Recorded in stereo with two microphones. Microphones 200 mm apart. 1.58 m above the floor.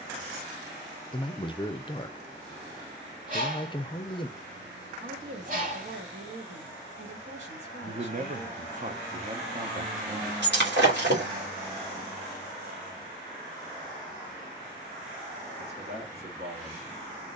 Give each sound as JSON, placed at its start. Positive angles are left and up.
{"t": 1.1, "sound": "a man speaking", "side_deg": 25, "distance_m": 0.6}
{"t": 3.3, "sound": "a bird", "side_deg": -45, "distance_m": 2.5}
{"t": 5.0, "sound": "a woman speaking", "side_deg": -70, "distance_m": 2.0}
{"t": 7.8, "sound": "a man speaking", "side_deg": -45, "distance_m": 0.9}
{"t": 10.4, "sound": "breaking glass", "side_deg": -65, "distance_m": 2.0}
{"t": 15.6, "sound": "a man speaking", "side_deg": -50, "distance_m": 1.8}